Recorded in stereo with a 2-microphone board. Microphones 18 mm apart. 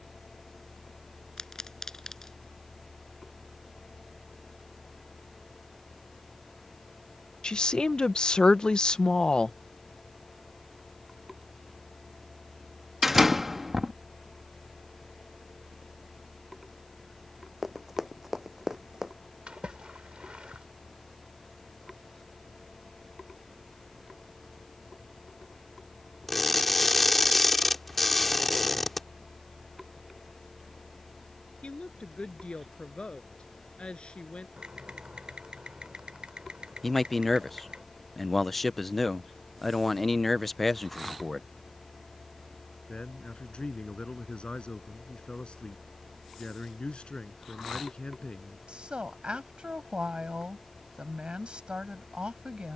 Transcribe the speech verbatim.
She seemed absurdly small. He looked a good deal provoked as she went. He might be nervous, and while the ship is new, I don't want any nervous passengers aboard. Then, after dreaming a little with his eyes open, he fell asleep, gathering new strength for a mighty campaign. So, after a while, the man started off again.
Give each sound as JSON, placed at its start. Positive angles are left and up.
{"t": 1.4, "sound": "a pop", "side_deg": 25}
{"t": 7.4, "sound": "a woman speaking", "side_deg": 50}
{"t": 13.0, "sound": "a door slam", "side_deg": -15}
{"t": 17.6, "sound": "running footsteps", "side_deg": -10}
{"t": 19.5, "sound": "a splash", "side_deg": -75}
{"t": 26.3, "sound": "crushing", "side_deg": 10}
{"t": 31.6, "sound": "a woman speaking", "side_deg": 70}
{"t": 34.6, "sound": "typing on a keyboard", "side_deg": -60}
{"t": 36.8, "sound": "a man speaking", "side_deg": 10}
{"t": 42.9, "sound": "a man speaking", "side_deg": 70}
{"t": 48.7, "sound": "a woman speaking", "side_deg": -65}